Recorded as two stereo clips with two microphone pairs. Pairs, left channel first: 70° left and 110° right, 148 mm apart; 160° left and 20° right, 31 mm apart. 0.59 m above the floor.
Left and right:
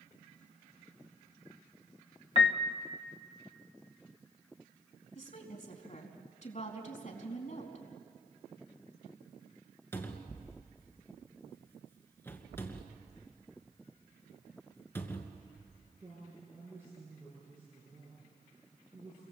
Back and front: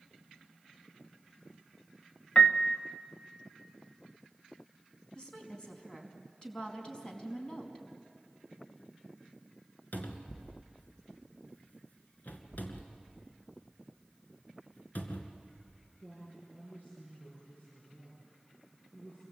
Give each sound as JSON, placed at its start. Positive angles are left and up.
{"t": 2.4, "sound": "a piano", "azimuth_deg": 115, "distance_m": 1.0}
{"t": 5.2, "sound": "a woman speaking", "azimuth_deg": 100, "distance_m": 4.5}
{"t": 9.9, "sound": "a cupboard door", "azimuth_deg": 140, "distance_m": 2.5}
{"t": 16.0, "sound": "a woman speaking", "azimuth_deg": 175, "distance_m": 7.5}